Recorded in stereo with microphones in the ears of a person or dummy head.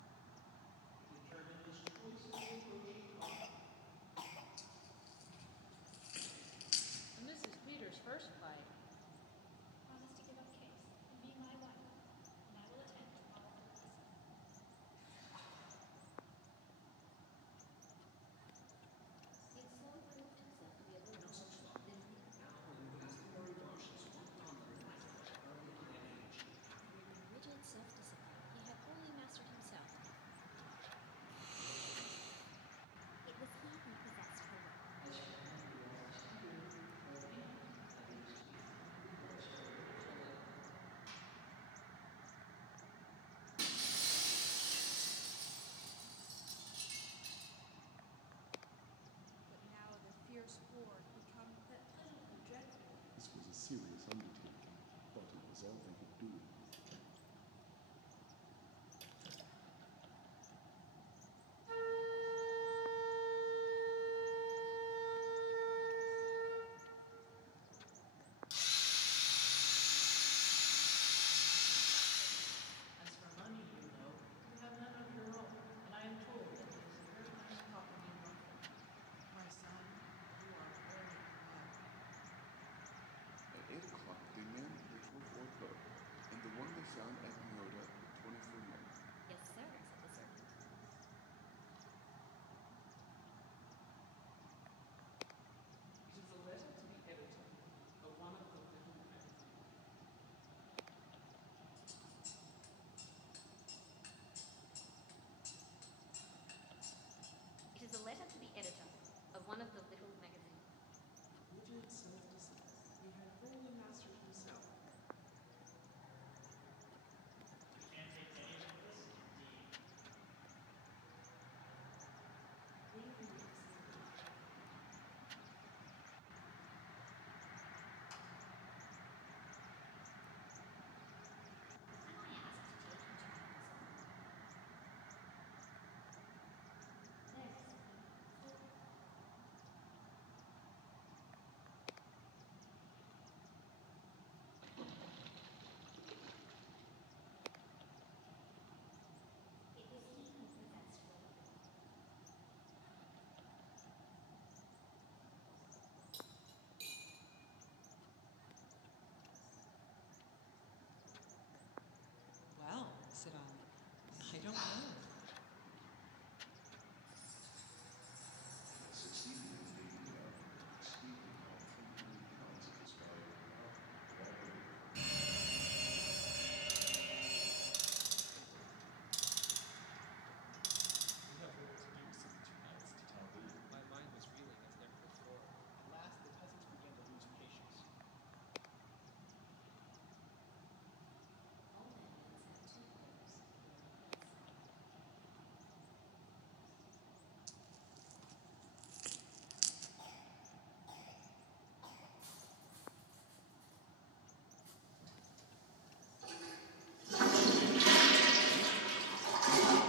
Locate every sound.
1.0 s a man speaking: 25° right (ahead or behind), 4.5 m
2.3 s a cough: 35° left (ahead or behind), 1.2 m
4.6 s tearing paper: 35° left (ahead or behind), 3 m
7.2 s a woman speaking: 25° left (ahead or behind), 0.8 m
9.9 s a woman speaking: 50° left (ahead or behind), 3 m
14.9 s a splash: 30° left (ahead or behind), 5.5 m
19.5 s a woman speaking: 30° left (ahead or behind), 1.8 m
21.1 s a man speaking: 40° left (ahead or behind), 6 m
27.1 s a woman speaking: 55° right (ahead or behind), 0.8 m
31.3 s snoring: 35° right (ahead or behind), 0.7 m
33.3 s a woman speaking: 50° left (ahead or behind), 0.6 m
35.0 s a man speaking: 65° right (ahead or behind), 4.5 m
41.1 s a gunshot: 60° right (ahead or behind), 2.5 m
43.6 s breaking glass: 65° right (ahead or behind), 2.5 m
49.5 s a woman speaking: 45° right (ahead or behind), 0.6 m
51.7 s a woman speaking: 70° left (ahead or behind), 2 m
53.2 s a man speaking: 80° right, 0.6 m
56.7 s dripping: 35° right (ahead or behind), 0.6 m
61.7 s a flute: 60° right (ahead or behind), 1.2 m
68.5 s a drill: 55° left (ahead or behind), 2.5 m
73.0 s a woman speaking: centre (ahead or behind), 3 m
79.3 s a woman speaking: 65° right (ahead or behind), 1.2 m
83.5 s a man speaking: 15° right (ahead or behind), 1.1 m
89.3 s a woman speaking: 40° right (ahead or behind), 0.6 m
96.1 s a woman speaking: 15° left (ahead or behind), 3 m
101.8 s scissors: 60° left (ahead or behind), 1.7 m
107.8 s a woman speaking: centre (ahead or behind), 1.0 m
111.3 s a woman speaking: 65° left (ahead or behind), 2 m
117.8 s a man speaking: 50° right (ahead or behind), 5 m
122.9 s a woman speaking: 5° left (ahead or behind), 5.5 m
128.1 s crushing: 60° left (ahead or behind), 3 m
132.1 s a woman speaking: 10° left (ahead or behind), 3.5 m
137.3 s a woman speaking: 35° left (ahead or behind), 4 m
144.6 s a splash: 80° right, 0.7 m
149.8 s a woman speaking: centre (ahead or behind), 6.5 m
156.1 s cutlery clinking: 35° right (ahead or behind), 1.5 m
162.5 s a woman speaking: 70° left (ahead or behind), 0.7 m
164.1 s breathing: 80° left, 0.7 m
167.1 s keys jangling: 20° right (ahead or behind), 4.5 m
168.7 s a man speaking: 55° right (ahead or behind), 4 m
174.9 s a fire alarm: 85° right, 3.5 m
176.7 s ticking: 70° right (ahead or behind), 0.9 m
181.2 s a man speaking: 65° right (ahead or behind), 1.7 m
183.7 s a man speaking: 65° right (ahead or behind), 0.7 m
185.8 s a man speaking: 35° left (ahead or behind), 2.5 m
191.7 s a woman speaking: 70° right (ahead or behind), 3.5 m
197.5 s tearing paper: 75° right (ahead or behind), 0.5 m
200.0 s a cough: 20° left (ahead or behind), 2.0 m
202.2 s cutlery clinking: 15° right (ahead or behind), 1.8 m
204.8 s a toilet flushing: 75° right (ahead or behind), 1.7 m